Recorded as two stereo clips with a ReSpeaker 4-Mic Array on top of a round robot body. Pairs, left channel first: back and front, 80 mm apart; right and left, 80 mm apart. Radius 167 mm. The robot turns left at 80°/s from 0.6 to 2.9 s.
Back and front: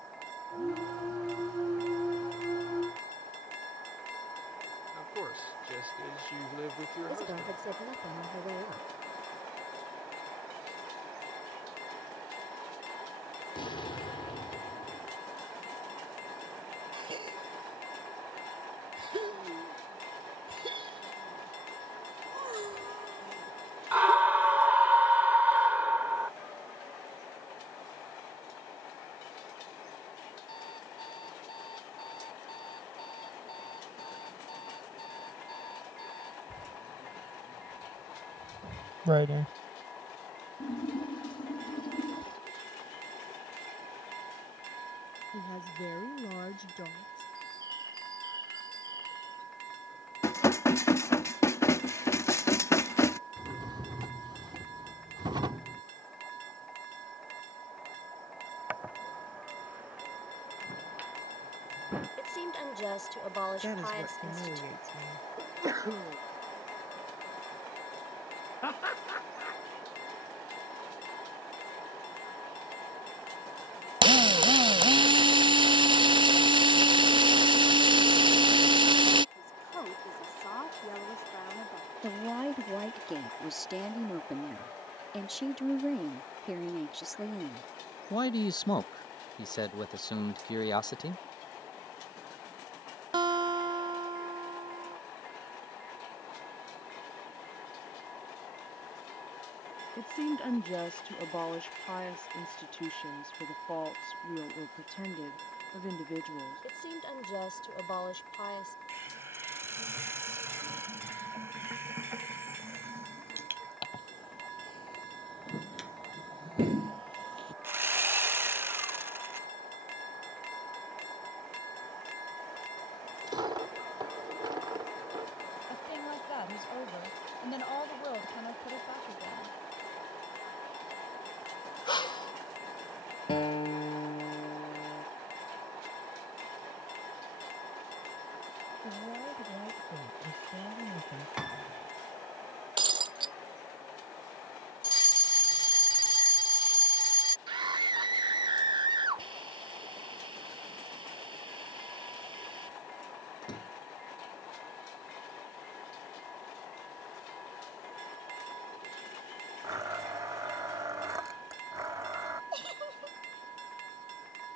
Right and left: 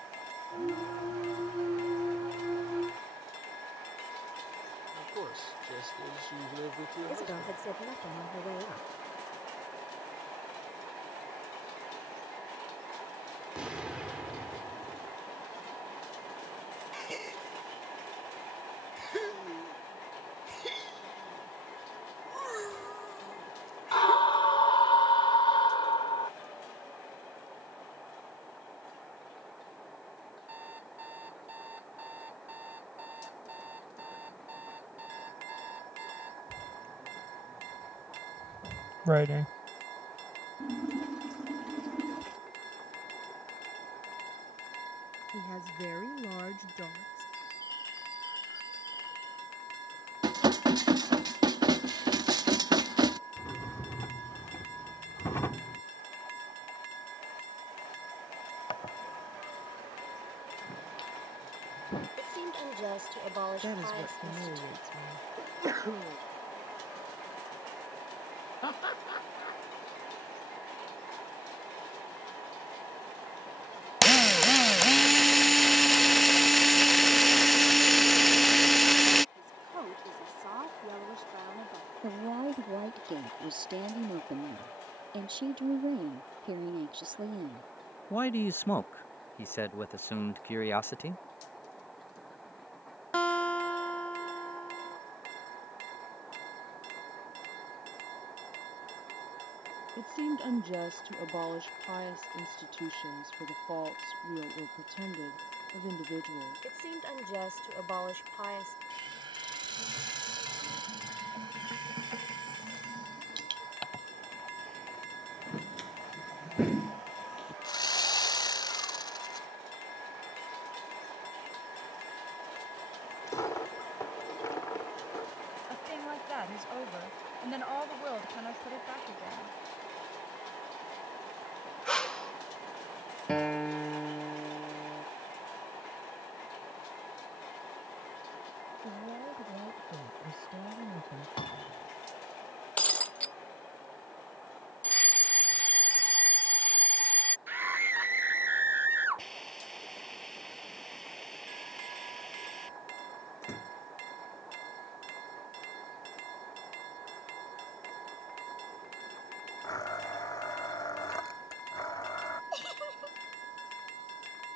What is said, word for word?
Of course, just as you live with your Isabel husband. had said nothing on her way up. Writing. He has very large dots. It seemed unjust to abolish That is what humiliates me. Soft yellowish brown above. The wide white gate was standing open now, and she drew rein, peering anxiously in. "Why do you smoke?" he said with assumed curiosity. It seemed unjust to abolish pious institutions for the faults, real or pretended, of individuals. It seemed unjust to abolish pious... A thing like that is over, and then all the world cannot put it back again. The wide white gate was standing open.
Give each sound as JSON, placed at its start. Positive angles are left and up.
{"t": 4.9, "sound": "a man speaking", "azimuth_deg": 75}
{"t": 7.1, "sound": "a woman speaking", "azimuth_deg": -30}
{"t": 13.6, "sound": "an explosion", "azimuth_deg": 165}
{"t": 16.9, "sound": "a gasp", "azimuth_deg": 0}
{"t": 23.9, "sound": "a scream", "azimuth_deg": -70}
{"t": 30.5, "sound": "an alarm clock", "azimuth_deg": 160}
{"t": 36.5, "sound": "writing", "azimuth_deg": 25}
{"t": 40.6, "sound": "a splash", "azimuth_deg": 170}
{"t": 45.3, "sound": "a woman speaking", "azimuth_deg": -150}
{"t": 47.4, "sound": "a bird", "azimuth_deg": -40}
{"t": 50.2, "sound": "dishes clattering", "azimuth_deg": 125}
{"t": 53.4, "sound": "a drawer", "azimuth_deg": -30}
{"t": 58.7, "sound": "footsteps", "azimuth_deg": -70}
{"t": 62.2, "sound": "a woman speaking", "azimuth_deg": 95}
{"t": 63.6, "sound": "a woman speaking", "azimuth_deg": 55}
{"t": 65.4, "sound": "a sneeze", "azimuth_deg": 45}
{"t": 68.6, "sound": "laughter", "azimuth_deg": -120}
{"t": 74.0, "sound": "a drill", "azimuth_deg": -5}
{"t": 79.3, "sound": "a woman speaking", "azimuth_deg": 125}
{"t": 82.0, "sound": "a woman speaking", "azimuth_deg": 90}
{"t": 88.1, "sound": "a man speaking", "azimuth_deg": -155}
{"t": 93.1, "sound": "a guitar", "azimuth_deg": -15}
{"t": 100.0, "sound": "a woman speaking", "azimuth_deg": 105}
{"t": 106.6, "sound": "a woman speaking", "azimuth_deg": 155}
{"t": 108.9, "sound": "a hiss", "azimuth_deg": 60}
{"t": 113.8, "sound": "footsteps", "azimuth_deg": -170}
{"t": 117.6, "sound": "sawing", "azimuth_deg": -60}
{"t": 123.2, "sound": "a dropped coin", "azimuth_deg": -35}
{"t": 125.7, "sound": "a woman speaking", "azimuth_deg": 165}
{"t": 131.8, "sound": "breathing", "azimuth_deg": -170}
{"t": 133.3, "sound": "a guitar", "azimuth_deg": -170}
{"t": 138.8, "sound": "a woman speaking", "azimuth_deg": 70}
{"t": 141.4, "sound": "a piano", "azimuth_deg": -80}
{"t": 142.8, "sound": "breaking glass", "azimuth_deg": -15}
{"t": 144.8, "sound": "a fire alarm", "azimuth_deg": -160}
{"t": 147.5, "sound": "a scream", "azimuth_deg": 25}
{"t": 149.2, "sound": "a hiss", "azimuth_deg": -5}
{"t": 153.4, "sound": "a door slam", "azimuth_deg": -150}
{"t": 159.6, "sound": "a blender", "azimuth_deg": -45}
{"t": 162.5, "sound": "a giggle", "azimuth_deg": 0}